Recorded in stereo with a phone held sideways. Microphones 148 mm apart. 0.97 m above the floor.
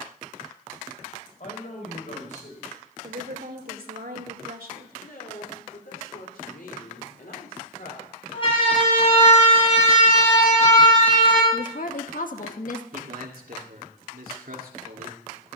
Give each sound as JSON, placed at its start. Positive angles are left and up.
{"t": 1.4, "sound": "a man speaking", "side_deg": 55, "distance_m": 4.5}
{"t": 3.0, "sound": "a woman speaking", "side_deg": -75, "distance_m": 2.5}
{"t": 5.0, "sound": "a woman speaking", "side_deg": 75, "distance_m": 3.0}
{"t": 8.3, "sound": "a siren", "side_deg": 35, "distance_m": 6.0}
{"t": 11.5, "sound": "a woman speaking", "side_deg": 65, "distance_m": 1.5}
{"t": 12.9, "sound": "a man speaking", "side_deg": -75, "distance_m": 2.5}